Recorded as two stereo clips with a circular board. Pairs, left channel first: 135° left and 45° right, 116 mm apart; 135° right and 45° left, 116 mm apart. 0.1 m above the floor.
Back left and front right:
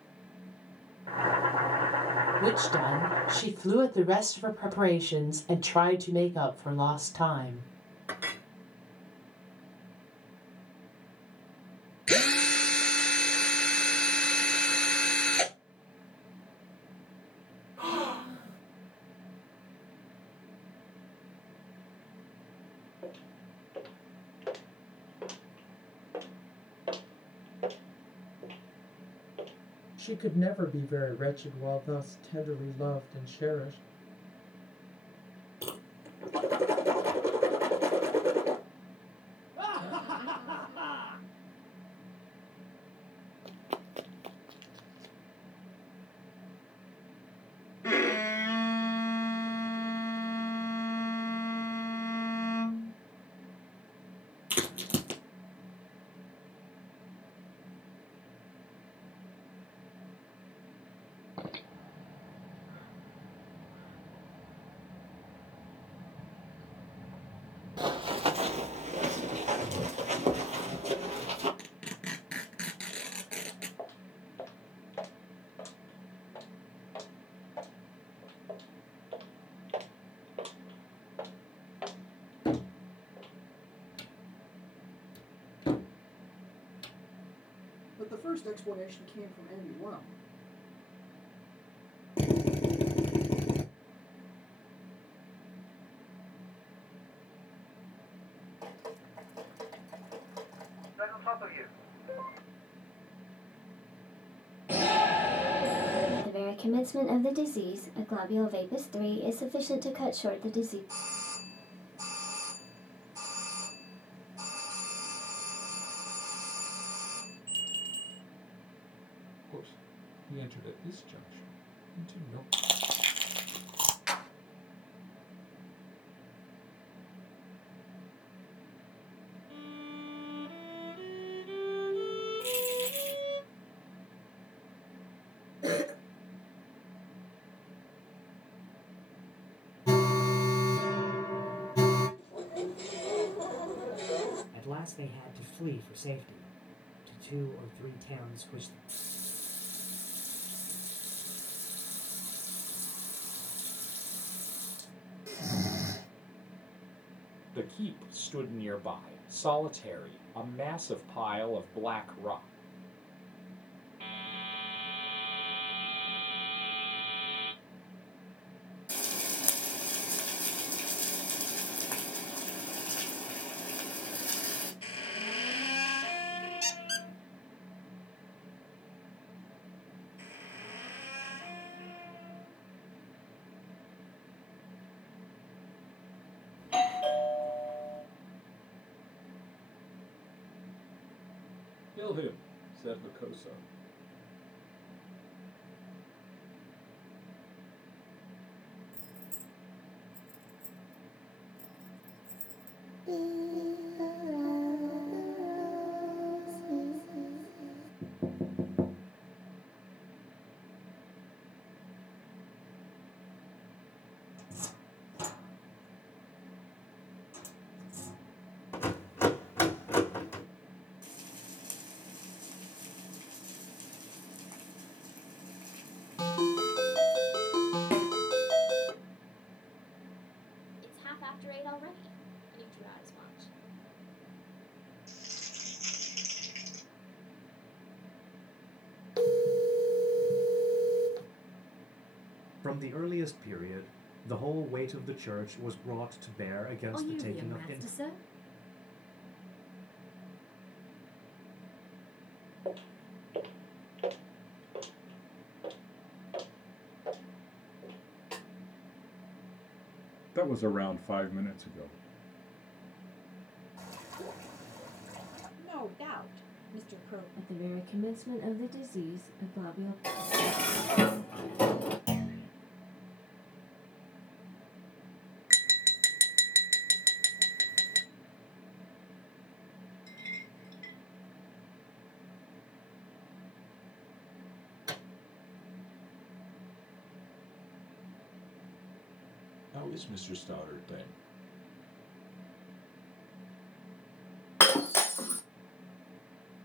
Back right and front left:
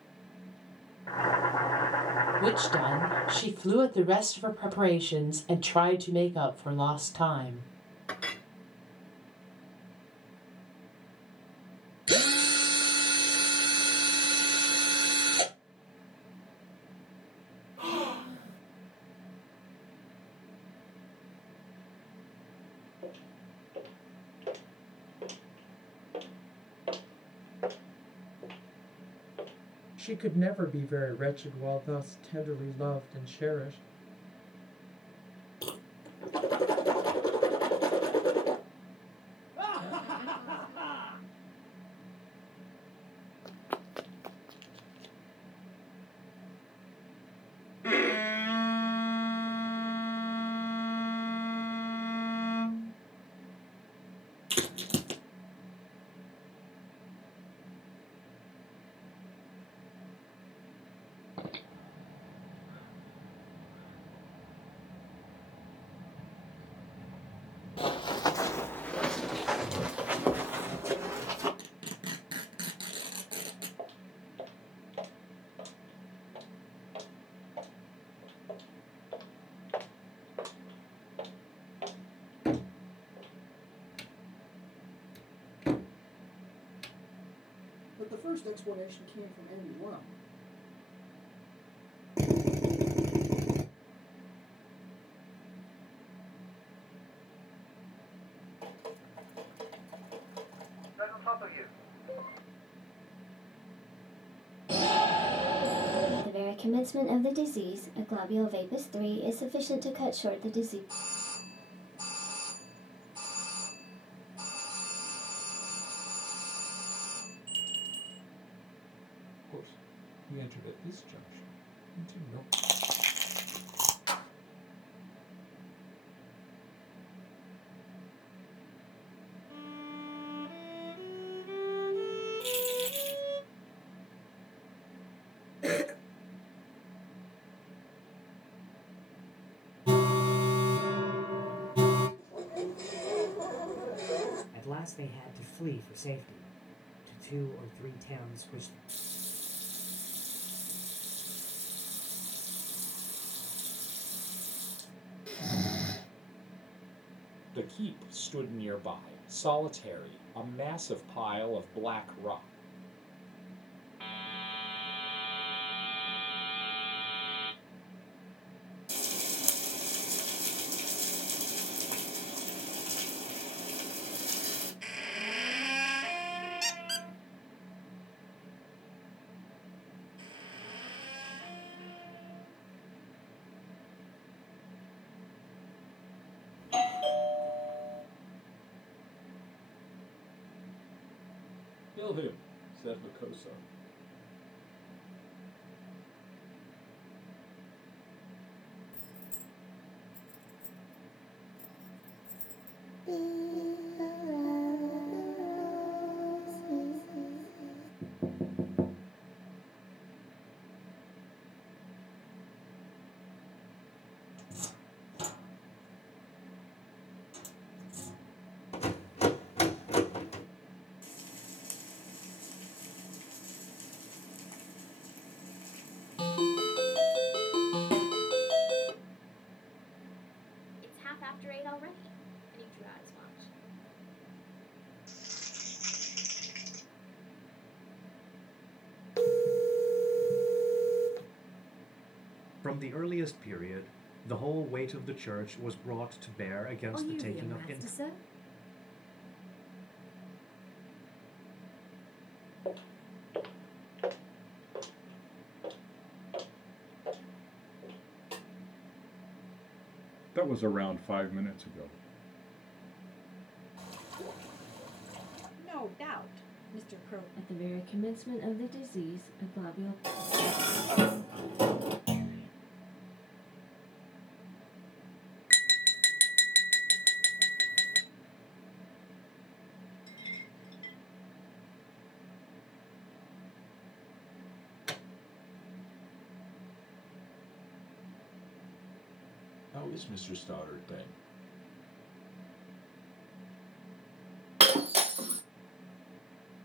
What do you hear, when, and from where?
1.1 s boiling: 80° right, 1.9 m
2.4 s a woman speaking: 10° left, 4 m
8.1 s a clink: 75° right, 0.7 m
12.1 s a drill: 55° left, 0.7 m
17.8 s a gasp: 20° left, 2.5 m
23.0 s footsteps: 55° left, 2.5 m; by 29.6 s 65° right, 1.5 m
30.0 s a woman speaking: 125° left, 1.8 m
35.6 s a whoosh: 95° right, 2.0 m
39.6 s laughter: 10° right, 2 m
43.5 s running footsteps: 80° right, 0.6 m; by 45.1 s 20° left, 0.9 m
47.8 s a violin: 175° left, 0.6 m
54.5 s a crack: 30° left, 2 m
61.4 s breathing: 10° left, 4 m
67.8 s running footsteps: 95° right, 0.8 m; by 71.5 s 20° right, 1.9 m
71.6 s tearing paper: 60° left, 1.3 m
73.8 s footsteps: 65° left, 0.7 m; by 78.4 s 70° left, 3 m
78.5 s footsteps: 95° right, 1.7 m; by 83.3 s 50° left, 2.5 m
82.5 s a cupboard door: 135° left, 1.1 m
88.0 s a woman speaking: 60° left, 2.5 m
92.2 s a drill: 105° left, 1.0 m
98.6 s dripping: 10° left, 3.5 m
101.0 s a man speaking: 5° left, 1.6 m
104.7 s a shout: 25° left, 3 m
106.1 s a woman speaking: 30° left, 3 m
110.9 s a doorbell: 5° left, 4 m
117.5 s a bell: 65° left, 3 m
119.5 s a man speaking: 15° right, 3 m
122.5 s crushing: 10° right, 0.6 m
124.1 s a clap: 125° right, 1.4 m
129.5 s a violin: 20° right, 0.8 m
132.4 s keys jangling: 25° left, 2 m
135.6 s a cough: 45° right, 1.3 m
139.9 s an alarm: 80° left, 2.5 m
142.2 s a squeak: 170° left, 1.2 m
144.5 s a man speaking: 75° right, 3 m
148.9 s a running tap: 25° left, 2.5 m
155.3 s snoring: 70° right, 0.6 m
157.6 s a man speaking: 30° left, 2.5 m
164.0 s a buzzer: 50° right, 1.9 m
168.9 s frying: 60° left, 3 m
174.8 s a squeak: 130° left, 0.6 m
176.6 s a squeak: 135° left, 0.5 m
180.2 s a squeak: 20° left, 1.3 m
186.6 s a doorbell: 30° left, 3 m
192.0 s a man speaking: 5° left, 3.5 m
198.9 s keys jangling: 90° right, 1.3 m
203.1 s singing: 90° right, 0.8 m
208.0 s knocking: 5° right, 0.8 m
214.4 s a cupboard door: 25° left, 2 m
218.7 s a rattle: 155° right, 1.5 m
221.0 s frying: 95° right, 1.8 m
226.2 s a ringtone: 170° right, 2 m
227.9 s a snare drum: 25° left, 1.6 m
230.8 s a woman speaking: 155° left, 1.4 m
235.1 s crumpling: 20° right, 1.8 m
239.2 s a phone ringing: 80° right, 1.0 m
242.6 s a man speaking: 60° right, 1.5 m
246.9 s a woman speaking: 170° right, 1.4 m
252.7 s footsteps: 90° right, 0.5 m; by 258.0 s 5° left, 2.5 m
258.3 s a snare drum: 55° left, 3 m
260.4 s a man speaking: 115° left, 1.2 m
263.8 s a bird: 15° left, 3.5 m
265.6 s a woman speaking: 50° right, 2 m
267.4 s a woman speaking: 70° right, 1.5 m
270.0 s dishes clattering: 60° left, 1.7 m
272.1 s a clunk: 70° left, 3.5 m
275.5 s tapping: 80° right, 0.6 m
280.1 s a clink: 165° right, 1.6 m
284.9 s a microwave: 40° right, 1.1 m
289.7 s a man speaking: 55° right, 2.5 m
294.6 s breaking glass: 65° left, 0.8 m